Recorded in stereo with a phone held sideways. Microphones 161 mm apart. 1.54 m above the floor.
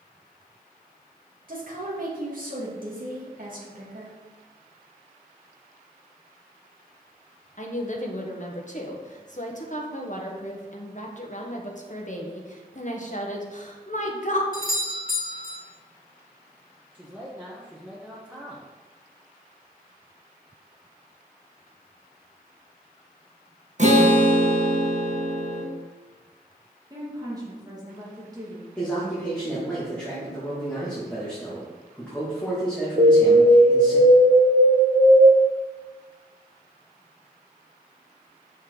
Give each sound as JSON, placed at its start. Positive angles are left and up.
{"t": 1.5, "sound": "a woman speaking", "side_deg": -60, "distance_m": 2.5}
{"t": 7.6, "sound": "a woman speaking", "side_deg": 50, "distance_m": 1.2}
{"t": 14.5, "sound": "a doorbell", "side_deg": 60, "distance_m": 1.4}
{"t": 16.9, "sound": "a man speaking", "side_deg": -10, "distance_m": 1.1}
{"t": 23.8, "sound": "a guitar", "side_deg": -50, "distance_m": 1.2}
{"t": 26.9, "sound": "a woman speaking", "side_deg": -25, "distance_m": 2.5}
{"t": 28.8, "sound": "a man speaking", "side_deg": 5, "distance_m": 2.0}
{"t": 33.0, "sound": "an alarm", "side_deg": -65, "distance_m": 1.3}